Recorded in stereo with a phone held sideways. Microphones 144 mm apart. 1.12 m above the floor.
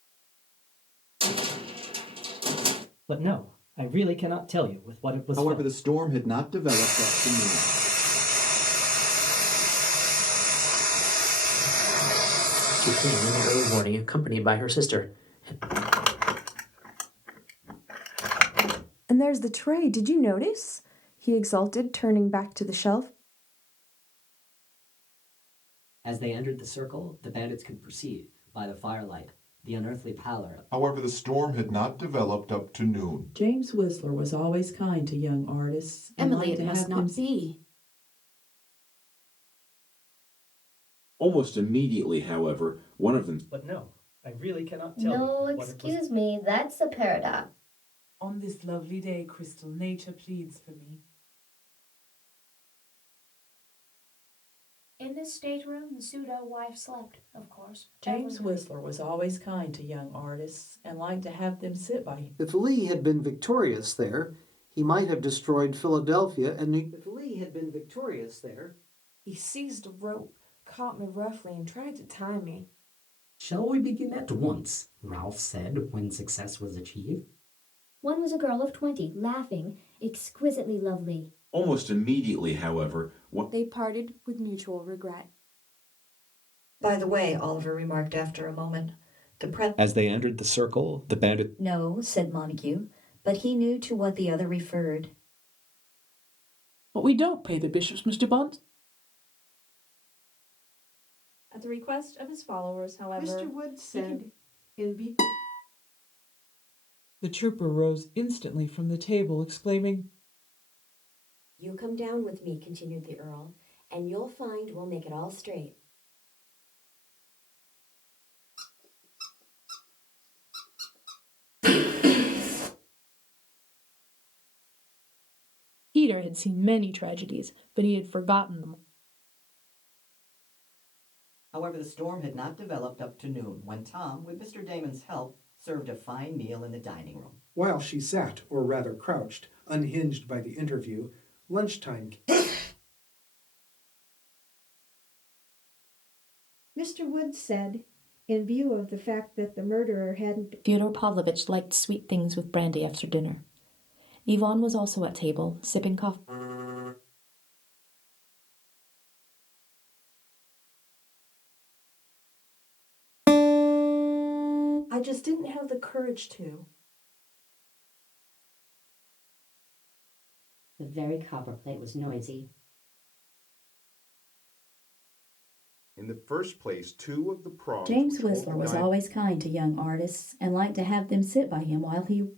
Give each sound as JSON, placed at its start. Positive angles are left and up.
{"t": 1.2, "sound": "a cupboard door", "side_deg": -40, "distance_m": 0.9}
{"t": 3.1, "sound": "a man speaking", "side_deg": -50, "distance_m": 0.8}
{"t": 5.4, "sound": "a man speaking", "side_deg": -30, "distance_m": 1.1}
{"t": 6.7, "sound": "frying", "side_deg": -80, "distance_m": 3.0}
{"t": 12.8, "sound": "a man speaking", "side_deg": 30, "distance_m": 1.0}
{"t": 15.6, "sound": "crumpling", "side_deg": 10, "distance_m": 1.3}
{"t": 19.1, "sound": "a woman speaking", "side_deg": 20, "distance_m": 0.6}
{"t": 26.0, "sound": "a man speaking", "side_deg": -45, "distance_m": 3.0}
{"t": 30.7, "sound": "a man speaking", "side_deg": -50, "distance_m": 3.0}
{"t": 33.4, "sound": "a woman speaking", "side_deg": -45, "distance_m": 3.5}
{"t": 36.2, "sound": "a woman speaking", "side_deg": -40, "distance_m": 1.4}
{"t": 41.2, "sound": "a man speaking", "side_deg": -30, "distance_m": 1.0}
{"t": 43.5, "sound": "a man speaking", "side_deg": -55, "distance_m": 2.5}
{"t": 45.0, "sound": "a woman speaking", "side_deg": -50, "distance_m": 3.0}
{"t": 48.2, "sound": "a woman speaking", "side_deg": -55, "distance_m": 3.5}
{"t": 55.0, "sound": "a woman speaking", "side_deg": -75, "distance_m": 3.0}
{"t": 58.0, "sound": "a woman speaking", "side_deg": -55, "distance_m": 2.5}
{"t": 62.4, "sound": "a man speaking", "side_deg": -30, "distance_m": 0.7}
{"t": 66.9, "sound": "a man speaking", "side_deg": -50, "distance_m": 1.3}
{"t": 69.3, "sound": "a woman speaking", "side_deg": -55, "distance_m": 1.4}
{"t": 73.4, "sound": "a man speaking", "side_deg": -45, "distance_m": 3.0}
{"t": 78.0, "sound": "a woman speaking", "side_deg": -40, "distance_m": 2.5}
{"t": 81.5, "sound": "a man speaking", "side_deg": -5, "distance_m": 1.5}
{"t": 83.5, "sound": "a woman speaking", "side_deg": -25, "distance_m": 0.6}
{"t": 86.8, "sound": "a woman speaking", "side_deg": -75, "distance_m": 2.0}
{"t": 89.8, "sound": "a man speaking", "side_deg": -50, "distance_m": 0.5}
{"t": 91.6, "sound": "a woman speaking", "side_deg": -65, "distance_m": 3.5}
{"t": 97.0, "sound": "a woman speaking", "side_deg": -35, "distance_m": 0.7}
{"t": 101.5, "sound": "a woman speaking", "side_deg": -65, "distance_m": 3.5}
{"t": 103.2, "sound": "a woman speaking", "side_deg": -20, "distance_m": 1.3}
{"t": 105.2, "sound": "a guitar", "side_deg": 55, "distance_m": 1.0}
{"t": 107.2, "sound": "a woman speaking", "side_deg": 40, "distance_m": 0.5}
{"t": 111.6, "sound": "a woman speaking", "side_deg": -70, "distance_m": 1.8}
{"t": 118.6, "sound": "a squeak", "side_deg": -70, "distance_m": 1.7}
{"t": 121.6, "sound": "throat clearing", "side_deg": -80, "distance_m": 1.4}
{"t": 126.0, "sound": "a woman speaking", "side_deg": -40, "distance_m": 0.5}
{"t": 131.5, "sound": "a man speaking", "side_deg": -45, "distance_m": 2.0}
{"t": 137.6, "sound": "a man speaking", "side_deg": -60, "distance_m": 1.6}
{"t": 142.3, "sound": "a sneeze", "side_deg": -85, "distance_m": 0.9}
{"t": 146.8, "sound": "a woman speaking", "side_deg": -70, "distance_m": 0.8}
{"t": 150.7, "sound": "a woman speaking", "side_deg": -40, "distance_m": 0.7}
{"t": 156.3, "sound": "typing on a keyboard", "side_deg": -75, "distance_m": 3.0}
{"t": 163.3, "sound": "a guitar", "side_deg": -10, "distance_m": 1.4}
{"t": 164.9, "sound": "a woman speaking", "side_deg": -65, "distance_m": 2.0}
{"t": 170.8, "sound": "a woman speaking", "side_deg": -50, "distance_m": 1.0}
{"t": 176.0, "sound": "a man speaking", "side_deg": -20, "distance_m": 0.9}
{"t": 177.8, "sound": "a woman speaking", "side_deg": -85, "distance_m": 1.3}